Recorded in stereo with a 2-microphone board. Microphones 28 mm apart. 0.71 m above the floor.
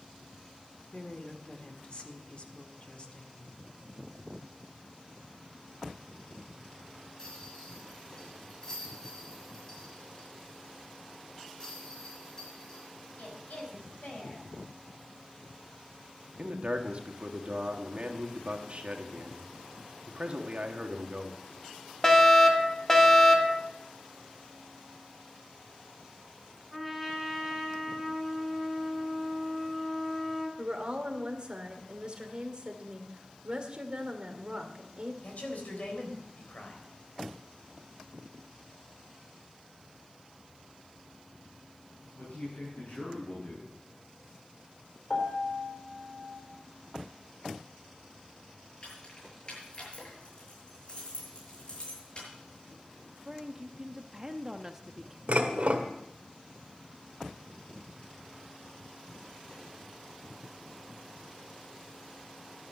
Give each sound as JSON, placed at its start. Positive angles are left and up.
{"t": 0.9, "sound": "a woman speaking", "side_deg": 40, "distance_m": 1.5}
{"t": 7.2, "sound": "a rattle", "side_deg": 25, "distance_m": 6.0}
{"t": 13.2, "sound": "a woman speaking", "side_deg": 75, "distance_m": 4.5}
{"t": 16.4, "sound": "a man speaking", "side_deg": -50, "distance_m": 1.5}
{"t": 22.0, "sound": "a fire alarm", "side_deg": 20, "distance_m": 1.5}
{"t": 26.7, "sound": "a trumpet", "side_deg": 0, "distance_m": 4.5}
{"t": 30.6, "sound": "a woman speaking", "side_deg": -35, "distance_m": 2.0}
{"t": 35.2, "sound": "a man speaking", "side_deg": 65, "distance_m": 4.0}
{"t": 42.1, "sound": "a man speaking", "side_deg": 80, "distance_m": 5.0}
{"t": 45.1, "sound": "a piano", "side_deg": 70, "distance_m": 3.0}
{"t": 48.8, "sound": "keys jangling", "side_deg": 45, "distance_m": 7.5}
{"t": 53.2, "sound": "a woman speaking", "side_deg": -15, "distance_m": 0.6}
{"t": 55.3, "sound": "dishes clattering", "side_deg": -55, "distance_m": 1.6}